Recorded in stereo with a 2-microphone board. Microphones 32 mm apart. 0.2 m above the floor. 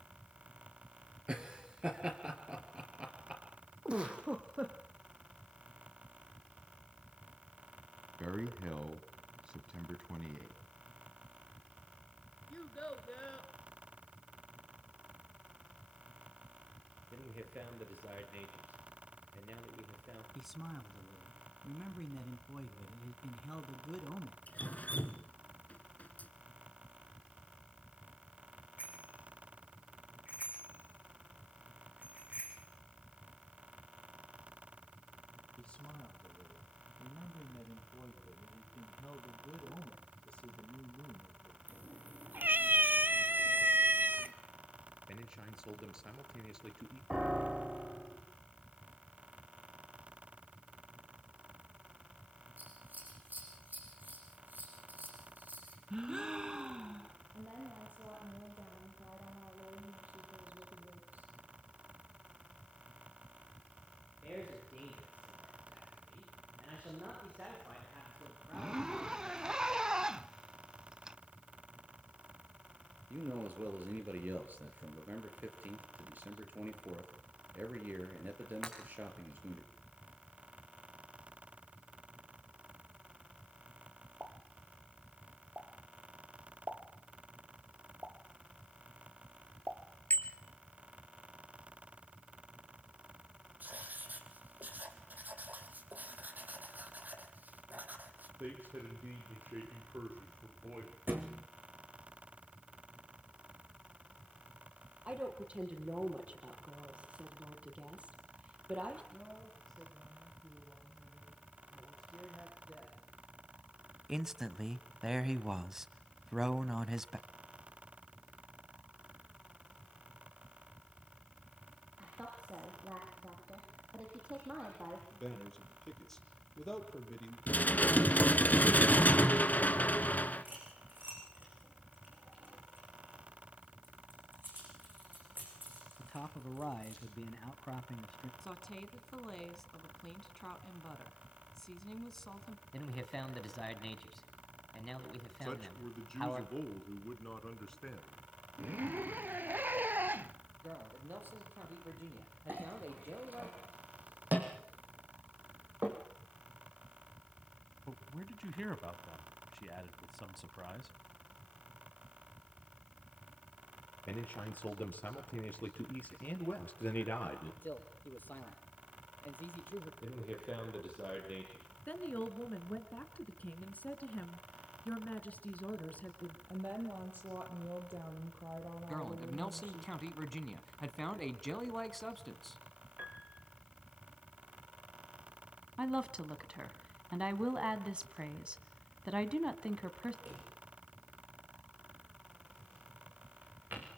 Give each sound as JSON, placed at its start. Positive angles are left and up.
{"t": 1.3, "sound": "laughter", "side_deg": -35, "distance_m": 4.0}
{"t": 3.9, "sound": "a giggle", "side_deg": -35, "distance_m": 3.0}
{"t": 8.2, "sound": "a man speaking", "side_deg": -35, "distance_m": 1.4}
{"t": 12.5, "sound": "a child speaking", "side_deg": 30, "distance_m": 2.0}
{"t": 17.1, "sound": "a man speaking", "side_deg": -70, "distance_m": 4.5}
{"t": 20.4, "sound": "a man speaking", "side_deg": -5, "distance_m": 2.0}
{"t": 24.5, "sound": "dripping", "side_deg": 55, "distance_m": 1.2}
{"t": 28.8, "sound": "a bicycle bell", "side_deg": -55, "distance_m": 7.5}
{"t": 35.6, "sound": "a man speaking", "side_deg": 30, "distance_m": 7.0}
{"t": 41.7, "sound": "a cat meowing", "side_deg": -85, "distance_m": 1.0}
{"t": 45.1, "sound": "a man speaking", "side_deg": -20, "distance_m": 3.0}
{"t": 47.1, "sound": "a piano", "side_deg": -30, "distance_m": 6.5}
{"t": 52.6, "sound": "scissors", "side_deg": -65, "distance_m": 8.5}
{"t": 55.9, "sound": "a gasp", "side_deg": -25, "distance_m": 2.0}
{"t": 57.3, "sound": "a woman speaking", "side_deg": -55, "distance_m": 7.5}
{"t": 64.2, "sound": "a man speaking", "side_deg": -45, "distance_m": 10.0}
{"t": 68.5, "sound": "a zipper", "side_deg": -25, "distance_m": 0.6}
{"t": 73.1, "sound": "a man speaking", "side_deg": -65, "distance_m": 4.5}
{"t": 78.6, "sound": "breaking glass", "side_deg": 0, "distance_m": 7.0}
{"t": 84.2, "sound": "a pop", "side_deg": -80, "distance_m": 3.0}
{"t": 90.1, "sound": "a bicycle bell", "side_deg": 65, "distance_m": 3.0}
{"t": 93.6, "sound": "writing", "side_deg": -65, "distance_m": 2.5}
{"t": 98.4, "sound": "a man speaking", "side_deg": -80, "distance_m": 8.5}
{"t": 101.1, "sound": "a thud", "side_deg": -70, "distance_m": 3.0}
{"t": 105.0, "sound": "a woman speaking", "side_deg": -45, "distance_m": 7.0}
{"t": 109.1, "sound": "a woman speaking", "side_deg": 10, "distance_m": 8.5}
{"t": 114.1, "sound": "a man speaking", "side_deg": -15, "distance_m": 1.0}
{"t": 122.0, "sound": "a woman speaking", "side_deg": -45, "distance_m": 8.0}
{"t": 125.1, "sound": "a man speaking", "side_deg": 10, "distance_m": 5.0}
{"t": 127.5, "sound": "dishes clattering", "side_deg": 60, "distance_m": 1.4}
{"t": 130.4, "sound": "cutlery clinking", "side_deg": -70, "distance_m": 9.5}
{"t": 136.0, "sound": "a man speaking", "side_deg": 25, "distance_m": 1.1}
{"t": 138.4, "sound": "a woman speaking", "side_deg": 10, "distance_m": 2.5}
{"t": 142.7, "sound": "a man speaking", "side_deg": 10, "distance_m": 1.8}
{"t": 145.4, "sound": "a man speaking", "side_deg": 15, "distance_m": 2.0}
{"t": 148.6, "sound": "a zipper", "side_deg": -75, "distance_m": 0.6}
{"t": 150.6, "sound": "a man speaking", "side_deg": -80, "distance_m": 7.5}
{"t": 152.5, "sound": "a clink", "side_deg": -70, "distance_m": 4.5}
{"t": 157.9, "sound": "a man speaking", "side_deg": -5, "distance_m": 1.1}
{"t": 164.1, "sound": "a man speaking", "side_deg": 70, "distance_m": 3.5}
{"t": 167.6, "sound": "a man speaking", "side_deg": 75, "distance_m": 6.0}
{"t": 170.0, "sound": "a man speaking", "side_deg": -40, "distance_m": 7.5}
{"t": 171.9, "sound": "a woman speaking", "side_deg": 55, "distance_m": 3.0}
{"t": 176.5, "sound": "a woman speaking", "side_deg": -75, "distance_m": 5.5}
{"t": 178.9, "sound": "a man speaking", "side_deg": 5, "distance_m": 1.9}
{"t": 183.0, "sound": "a piano", "side_deg": -75, "distance_m": 3.0}
{"t": 185.8, "sound": "a woman speaking", "side_deg": -35, "distance_m": 1.4}
{"t": 190.2, "sound": "a drawer", "side_deg": -85, "distance_m": 8.0}